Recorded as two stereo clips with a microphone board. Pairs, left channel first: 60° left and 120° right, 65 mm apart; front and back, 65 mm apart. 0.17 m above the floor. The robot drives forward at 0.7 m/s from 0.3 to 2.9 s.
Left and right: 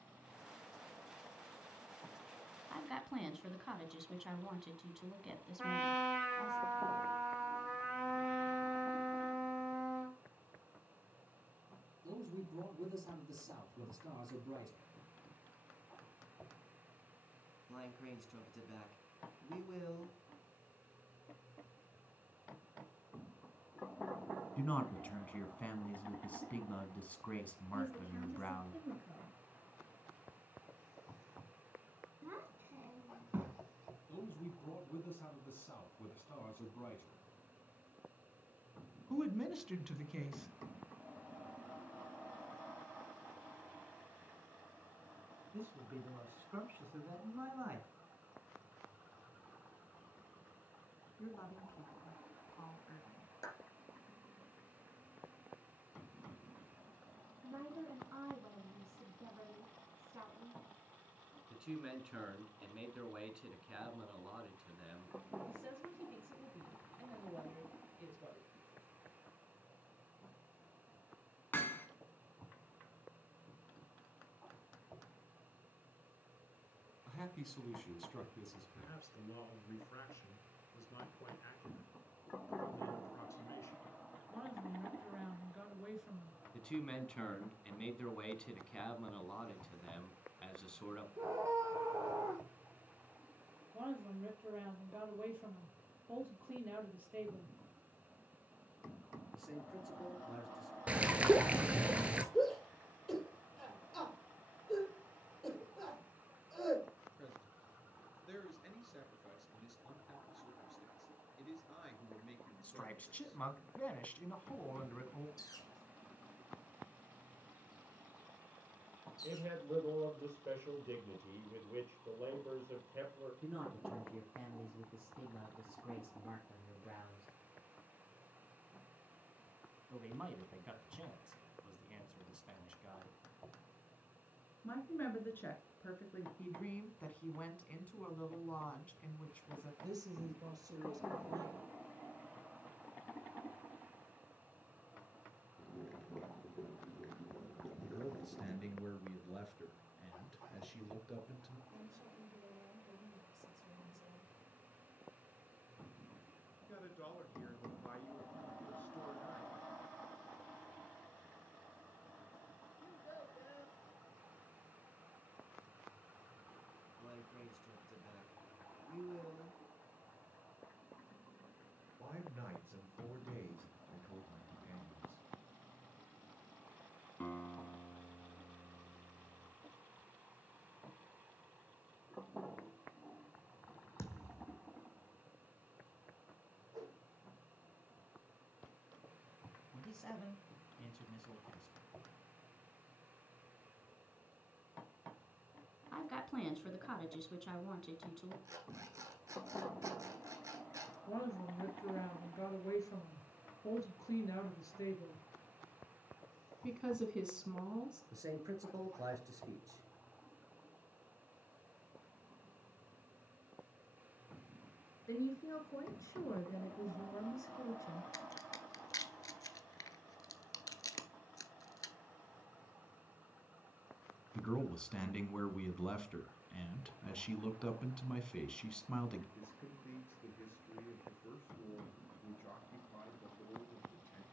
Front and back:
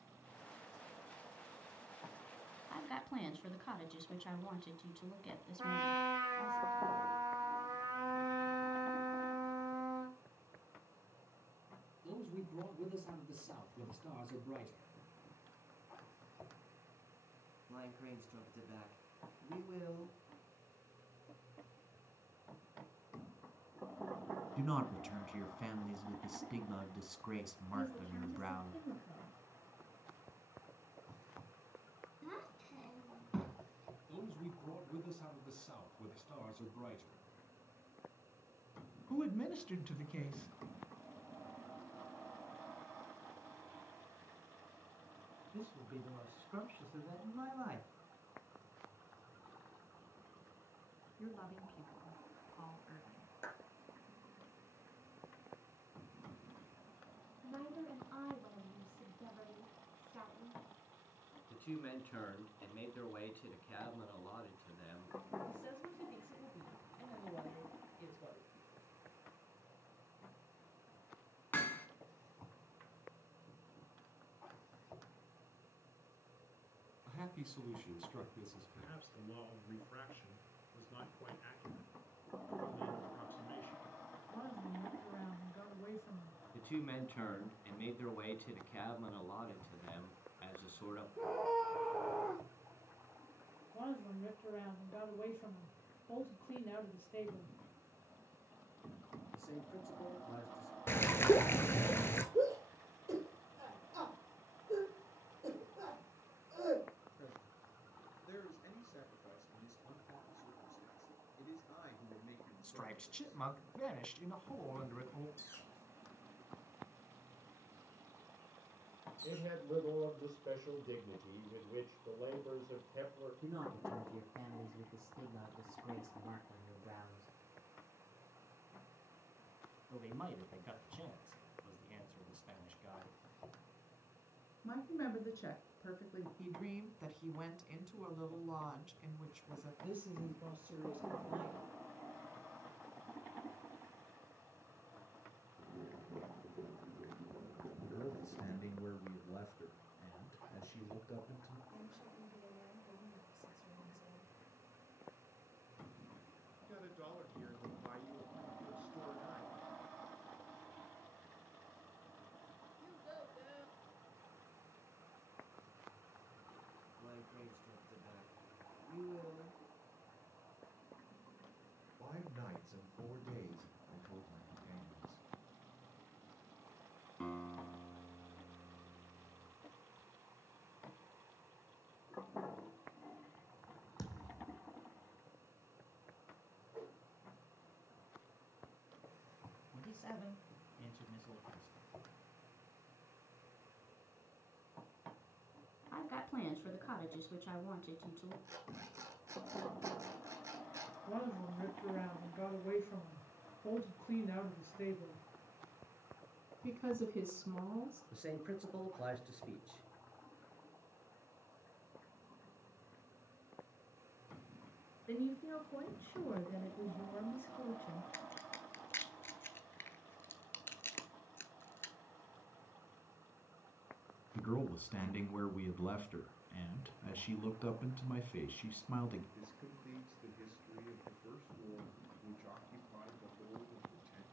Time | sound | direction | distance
2.7 | a woman speaking | 40° right | 1.2 m
5.6 | a trumpet | 160° left | 2 m
12.0 | a man speaking | 115° right | 4.5 m
17.7 | a man speaking | 150° left | 1.6 m
24.6 | a man speaking | 100° left | 1.2 m
27.7 | a woman speaking | 65° right | 1.9 m
32.2 | a child speaking | 90° right | 1.0 m
34.1 | a man speaking | 60° left | 1.7 m
39.1 | a woman speaking | 45° right | 1.2 m
45.5 | a man speaking | 150° right | 2 m
51.2 | a woman speaking | 55° left | 1.4 m
53.4 | a clap | 50° left | 2.5 m
57.4 | a woman speaking | 130° right | 1.9 m
61.5 | a man speaking | 50° right | 1.8 m
65.5 | a woman speaking | 60° right | 3.5 m
71.5 | hammering | 30° left | 1.2 m
77.1 | a man speaking | 140° left | 1.4 m
78.7 | a man speaking | 45° left | 1.6 m
84.3 | a woman speaking | 40° right | 2 m
86.5 | a man speaking | 5° right | 1.2 m
91.2 | a scream | 85° right | 3.5 m
93.7 | a woman speaking | 55° right | 3.5 m
99.3 | a man speaking | 35° right | 4 m
100.9 | a bird | 50° right | 0.9 m
102.3 | a shout | 145° left | 4 m
107.2 | a man speaking | 30° right | 2.5 m
112.6 | a man speaking | 50° left | 1.1 m
115.4 | a bird | 50° left | 1.8 m
119.2 | a man speaking | 165° right | 3 m
123.4 | a man speaking | 155° left | 2.5 m
129.9 | a man speaking | 160° right | 1.2 m
134.6 | a woman speaking | 10° left | 2.5 m
136.4 | a woman speaking | 105° left | 1.4 m
139.8 | a woman speaking | 120° right | 3.5 m
145.6 | boiling | 140° left | 1.7 m
147.8 | a man speaking | 30° right | 2.5 m
151.7 | a woman speaking | 105° right | 3.5 m
156.6 | a man speaking | 120° left | 2 m
162.8 | a child speaking | 105° left | 1.6 m
167.0 | a man speaking | 145° left | 2.0 m
172.0 | a man speaking | 170° right | 3 m
177.2 | a guitar | 50° left | 1.2 m
184.0 | a thud | 15° left | 1.1 m
186.7 | a whoosh | 120° right | 4 m
189.7 | a man speaking | straight ahead | 1.1 m
195.9 | a woman speaking | 20° right | 1.3 m
198.4 | an alarm clock | 150° right | 1.4 m
201.1 | a woman speaking | 45° left | 2.5 m
206.6 | a woman speaking | 175° left | 1.2 m
208.1 | a man speaking | 110° right | 2.5 m
215.1 | a woman speaking | 45° left | 1.9 m
218.1 | a crack | 50° left | 0.6 m
224.3 | a man speaking | straight ahead | 1.1 m
229.3 | a man speaking | 110° left | 2.5 m